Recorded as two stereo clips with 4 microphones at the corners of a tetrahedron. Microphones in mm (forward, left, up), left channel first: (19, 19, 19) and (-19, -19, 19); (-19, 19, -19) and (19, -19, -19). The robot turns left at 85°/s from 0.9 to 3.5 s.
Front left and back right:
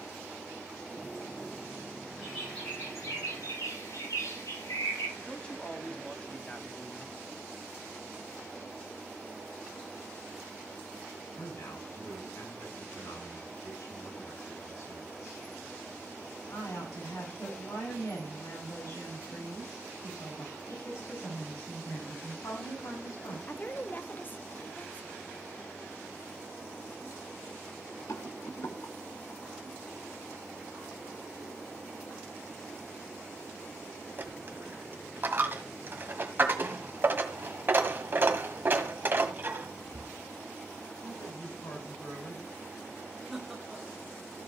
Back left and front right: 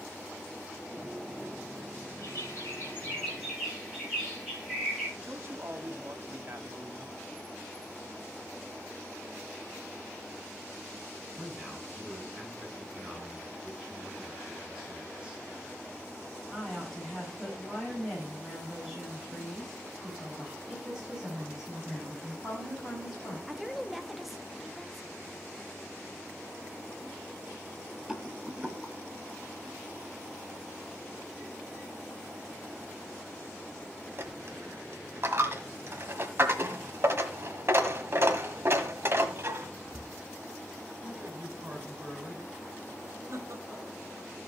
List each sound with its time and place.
2.2 s a bird: 145° left, 10 m; by 5.1 s 35° left, 10 m
5.2 s a man speaking: 15° right, 1.8 m
11.3 s a man speaking: 35° left, 8 m
16.5 s a woman speaking: 50° left, 4 m
20.7 s a woman speaking: 40° left, 5.5 m
23.5 s a woman speaking: 40° left, 0.7 m
28.1 s a rattle: 30° left, 1.0 m
34.2 s a dropped coin: 85° right, 1.4 m
41.0 s a man speaking: 20° left, 4.5 m
43.3 s laughter: 50° right, 2 m